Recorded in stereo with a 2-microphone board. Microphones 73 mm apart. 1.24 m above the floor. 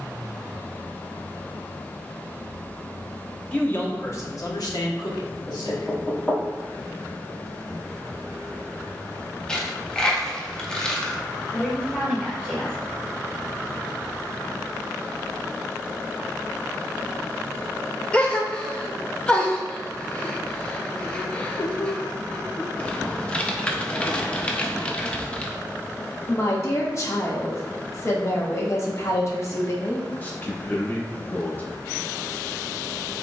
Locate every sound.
3.5 s a man speaking: 20° left (ahead or behind), 0.9 m; by 5.9 s 80° left, 1.6 m
5.5 s knocking: centre (ahead or behind), 1.2 m
9.5 s a dropped coin: 10° left (ahead or behind), 0.6 m
11.5 s a woman speaking: 10° left (ahead or behind), 1.8 m
18.1 s a gasp: 15° left (ahead or behind), 0.6 m
22.8 s typing on a keyboard: 15° left (ahead or behind), 0.5 m
26.3 s a woman speaking: 40° left (ahead or behind), 0.9 m
30.2 s a man speaking: 20° left (ahead or behind), 0.9 m